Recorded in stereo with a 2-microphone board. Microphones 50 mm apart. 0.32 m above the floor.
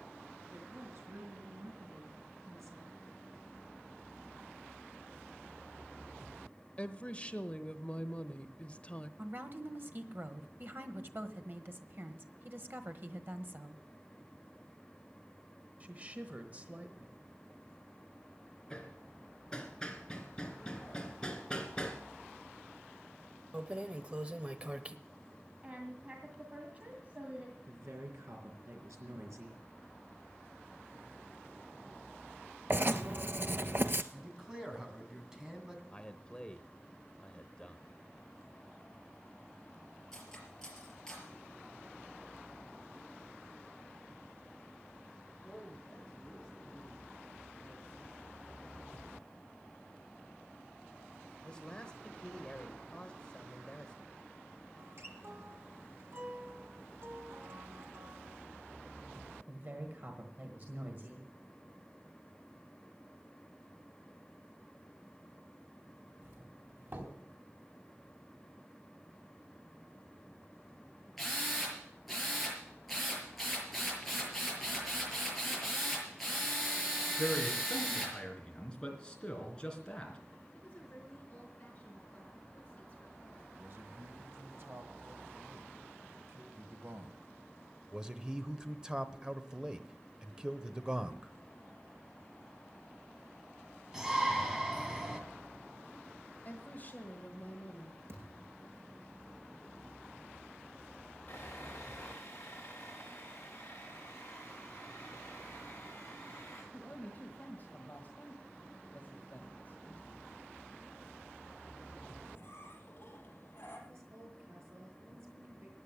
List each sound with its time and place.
0.5 s a woman speaking: 60° right (ahead or behind), 3 m; by 3.0 s 75° right (ahead or behind), 4 m
6.8 s a woman speaking: 25° left (ahead or behind), 0.9 m
9.2 s a woman speaking: 45° right (ahead or behind), 1.3 m
15.8 s a woman speaking: 30° right (ahead or behind), 1.1 m
18.7 s hammering: 20° left (ahead or behind), 1.8 m
23.5 s keys jangling: 25° right (ahead or behind), 0.8 m
25.6 s a woman speaking: 30° right (ahead or behind), 1.9 m
27.7 s a woman speaking: 75° right (ahead or behind), 3.5 m
32.7 s writing: 45° right (ahead or behind), 0.8 m
34.1 s a man speaking: 15° right (ahead or behind), 3 m
35.9 s a man speaking: 20° left (ahead or behind), 0.9 m
40.1 s cutlery clinking: 10° left (ahead or behind), 4 m
45.4 s a woman speaking: 5° left (ahead or behind), 7 m
51.4 s a man speaking: 20° left (ahead or behind), 1.2 m
54.8 s a guitar: 60° right (ahead or behind), 1.5 m
59.5 s a woman speaking: 40° right (ahead or behind), 1.8 m
66.2 s a doorbell: 50° right (ahead or behind), 3.5 m
71.2 s a drill: centre (ahead or behind), 7 m
77.2 s a man speaking: 20° left (ahead or behind), 3.5 m
80.5 s a woman speaking: 30° left (ahead or behind), 4 m
83.6 s a man speaking: 55° right (ahead or behind), 1.7 m
87.9 s a man speaking: 15° right (ahead or behind), 0.9 m
93.9 s a shout: 15° right (ahead or behind), 3 m
96.5 s a woman speaking: 35° left (ahead or behind), 1.8 m
98.1 s a thud: 60° right (ahead or behind), 8 m
101.3 s sawing: 35° left (ahead or behind), 7 m
106.7 s a man speaking: 35° left (ahead or behind), 1.8 m
112.3 s a squeak: 45° left (ahead or behind), 3.5 m
113.9 s a woman speaking: 70° right (ahead or behind), 5 m